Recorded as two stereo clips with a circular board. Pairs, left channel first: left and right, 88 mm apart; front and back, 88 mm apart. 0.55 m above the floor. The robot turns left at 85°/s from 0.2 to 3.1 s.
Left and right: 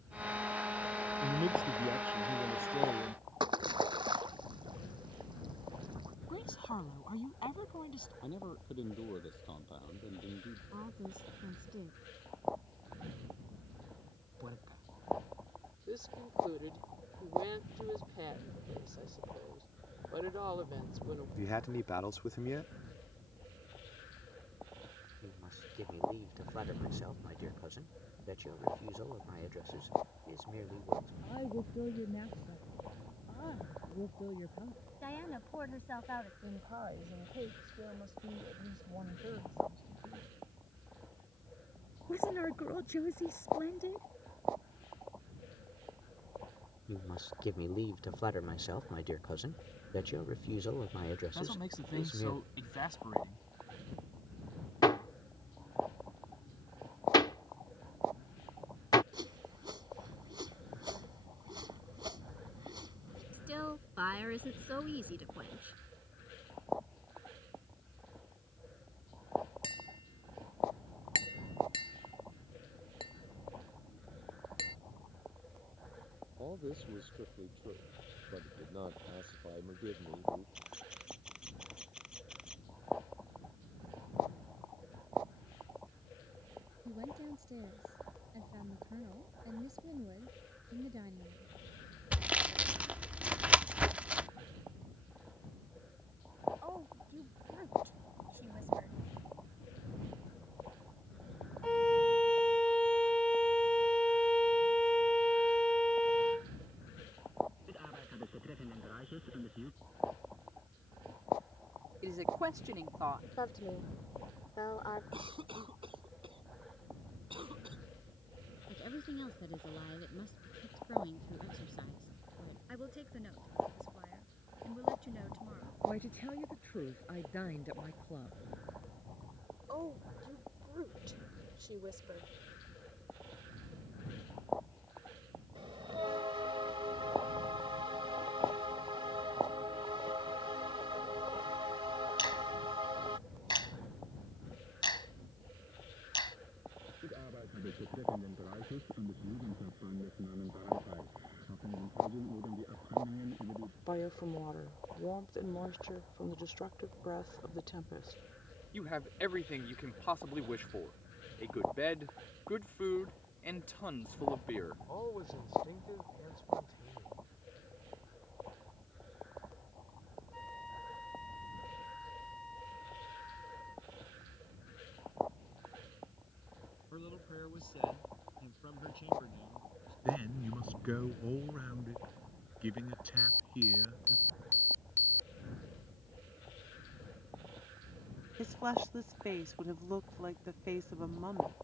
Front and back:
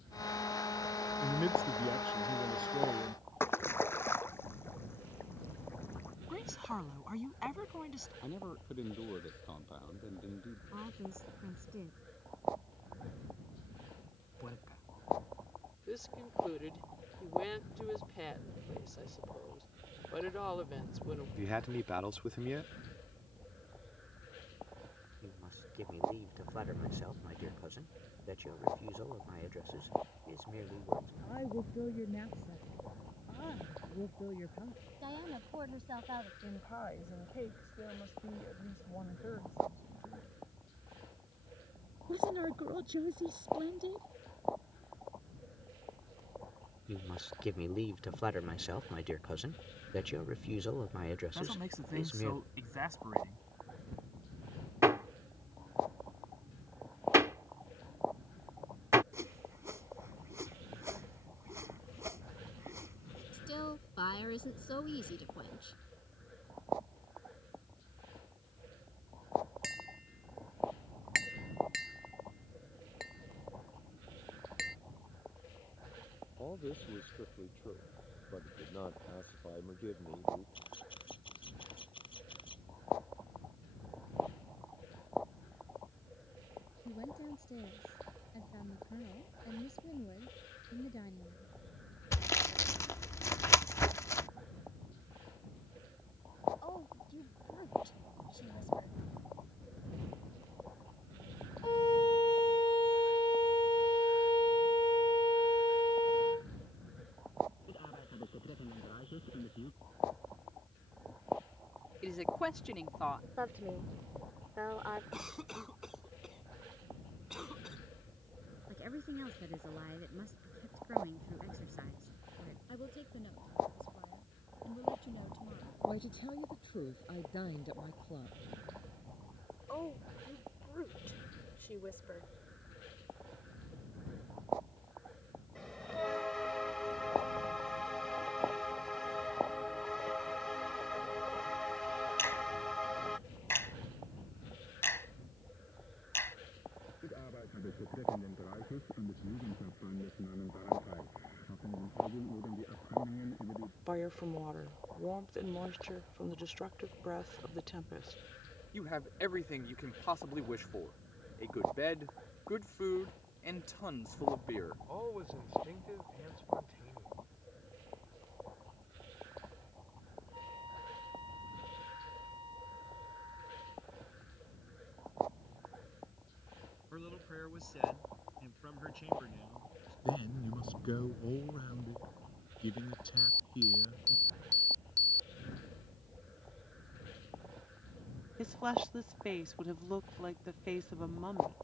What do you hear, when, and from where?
1.2 s a man speaking: 85° right; by 3.2 s 110° left
3.4 s a splash: 65° right
6.3 s a woman speaking: 90° left
8.2 s a man speaking: 75° left
10.7 s a woman speaking: 120° right
14.4 s a man speaking: 50° right
15.9 s a woman speaking: 90° right
21.4 s a man speaking: 110° left
25.2 s a man speaking: 130° right
31.2 s a woman speaking: 55° left
35.0 s a woman speaking: 160° left
36.4 s a woman speaking: 60° right
42.1 s a woman speaking: 150° left
46.9 s a man speaking: 95° left
51.4 s a man speaking: 125° left
54.8 s hammering: 125° left
59.1 s a whoosh: 125° right
63.3 s a woman speaking: 20° right
69.6 s tapping: 95° left
76.4 s a man speaking: 70° right
80.5 s a camera shutter: 10° right
86.8 s a woman speaking: 45° right
92.1 s sawing: 25° right
96.6 s a woman speaking: 25° right
101.6 s a violin: 10° left
107.7 s a man speaking: 5° right
112.0 s a woman speaking: 85° right
113.4 s a woman speaking: 110° left
115.1 s a cough: 95° right
118.7 s a woman speaking: 120° left
122.7 s a woman speaking: 10° right
125.8 s a woman speaking: 20° left
129.7 s a woman speaking: 65° right
135.6 s a bell: 85° right
142.2 s a finger snap: 60° left
147.0 s a man speaking: 50° right
153.9 s a woman speaking: 95° left
158.7 s a man speaking: 35° left
164.9 s a man speaking: 110° left
170.3 s a flute: 170° left
176.9 s a man speaking: 90° left
180.1 s a man speaking: 15° right
183.2 s an alarm: 145° right
188.4 s a woman speaking: 110° right